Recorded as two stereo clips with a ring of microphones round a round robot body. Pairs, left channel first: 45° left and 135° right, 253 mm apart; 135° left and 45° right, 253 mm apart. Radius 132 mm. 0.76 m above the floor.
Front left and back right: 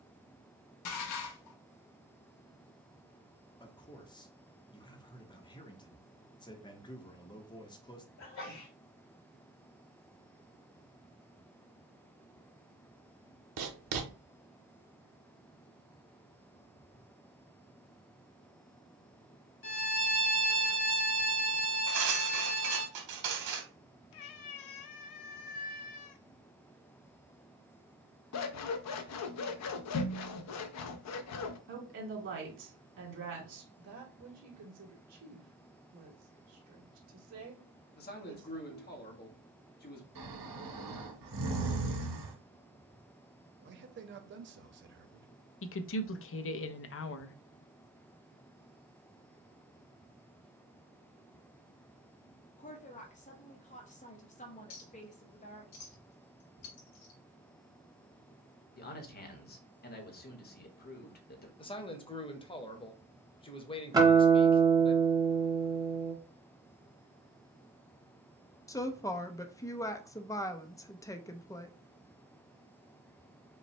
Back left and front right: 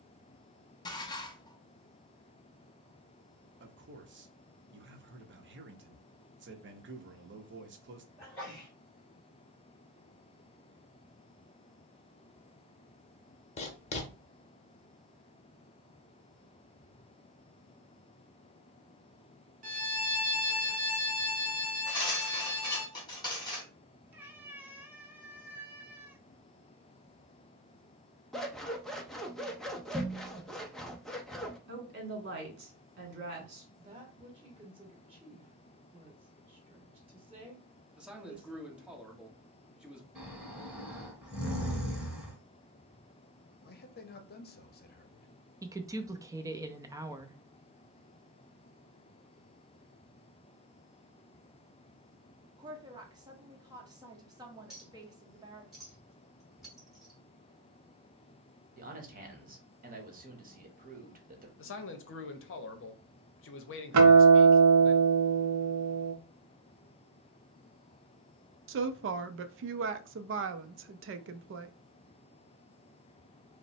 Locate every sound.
0.8 s dishes clattering: 60° left, 0.6 m
3.6 s a man speaking: 20° right, 0.9 m
8.2 s a sneeze: 45° left, 2 m
13.6 s writing: 160° right, 0.7 m
19.6 s a violin: 15° left, 1.2 m
21.9 s cutlery clinking: 150° right, 1.4 m
24.1 s a cat meowing: 40° left, 0.5 m
28.3 s scissors: 45° left, 0.6 m
31.7 s a woman speaking: 95° right, 1.9 m
33.8 s a woman speaking: 115° right, 2 m
38.0 s a man speaking: 40° left, 1.3 m
40.1 s snoring: 130° right, 1.7 m
43.6 s a man speaking: 175° right, 0.8 m
45.6 s a woman speaking: 30° left, 0.6 m
52.6 s a woman speaking: 15° left, 1.1 m
54.7 s a clink: 45° left, 1.8 m
58.8 s a man speaking: 5° left, 1.1 m
61.6 s a man speaking: 110° left, 0.9 m
63.9 s a guitar: 60° right, 0.8 m
68.7 s a woman speaking: 30° right, 0.5 m